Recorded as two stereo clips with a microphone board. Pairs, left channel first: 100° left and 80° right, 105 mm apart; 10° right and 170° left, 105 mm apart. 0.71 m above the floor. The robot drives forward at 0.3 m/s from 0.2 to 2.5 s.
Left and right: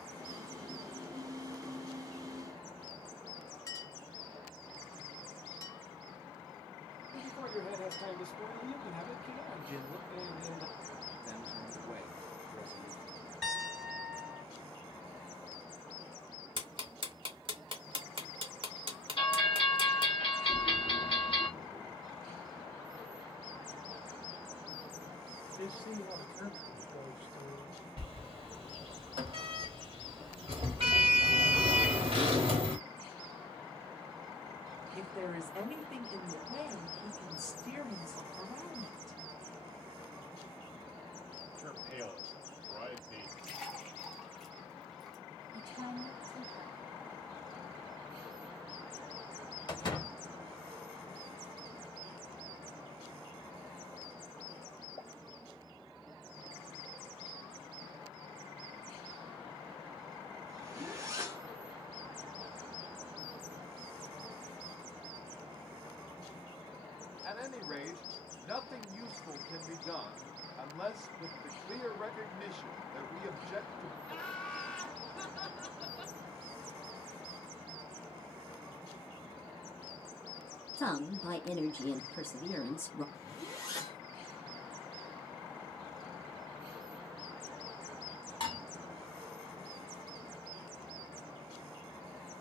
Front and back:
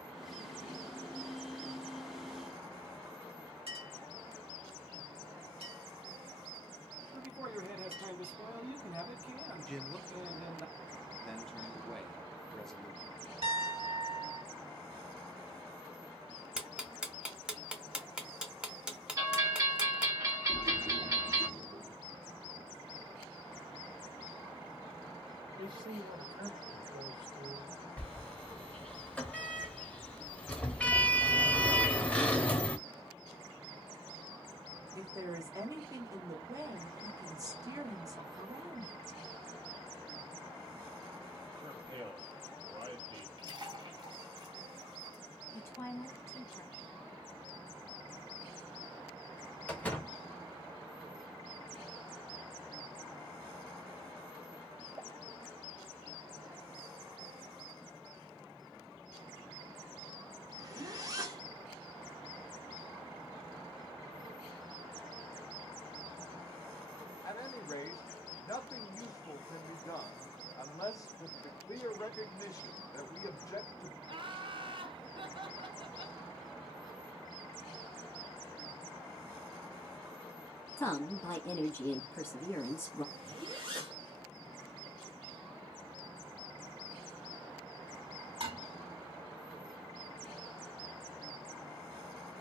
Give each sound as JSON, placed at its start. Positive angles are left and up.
{"t": 3.7, "sound": "a clink", "azimuth_deg": 155, "distance_m": 0.7}
{"t": 7.1, "sound": "a man speaking", "azimuth_deg": 155, "distance_m": 1.0}
{"t": 9.7, "sound": "a man speaking", "azimuth_deg": -90, "distance_m": 0.5}
{"t": 13.4, "sound": "a piano", "azimuth_deg": -175, "distance_m": 1.3}
{"t": 16.6, "sound": "ticking", "azimuth_deg": -110, "distance_m": 0.7}
{"t": 19.2, "sound": "a bell", "azimuth_deg": 115, "distance_m": 1.0}
{"t": 20.5, "sound": "a splash", "azimuth_deg": -165, "distance_m": 0.8}
{"t": 25.6, "sound": "a man speaking", "azimuth_deg": 140, "distance_m": 1.6}
{"t": 28.0, "sound": "a sliding door", "azimuth_deg": -85, "distance_m": 0.7}
{"t": 35.0, "sound": "a woman speaking", "azimuth_deg": -175, "distance_m": 1.0}
{"t": 41.6, "sound": "a man speaking", "azimuth_deg": 170, "distance_m": 1.1}
{"t": 43.4, "sound": "a splash", "azimuth_deg": -170, "distance_m": 0.9}
{"t": 45.5, "sound": "a woman speaking", "azimuth_deg": -70, "distance_m": 1.1}
{"t": 49.7, "sound": "a door slam", "azimuth_deg": 65, "distance_m": 0.7}
{"t": 55.0, "sound": "a pop", "azimuth_deg": 115, "distance_m": 1.0}
{"t": 60.5, "sound": "a zipper", "azimuth_deg": -135, "distance_m": 0.6}
{"t": 67.2, "sound": "a man speaking", "azimuth_deg": 10, "distance_m": 0.7}
{"t": 74.1, "sound": "laughter", "azimuth_deg": 180, "distance_m": 0.6}
{"t": 80.8, "sound": "a woman speaking", "azimuth_deg": 45, "distance_m": 1.0}
{"t": 83.1, "sound": "a zipper", "azimuth_deg": 140, "distance_m": 1.0}
{"t": 88.4, "sound": "dishes clattering", "azimuth_deg": 140, "distance_m": 1.7}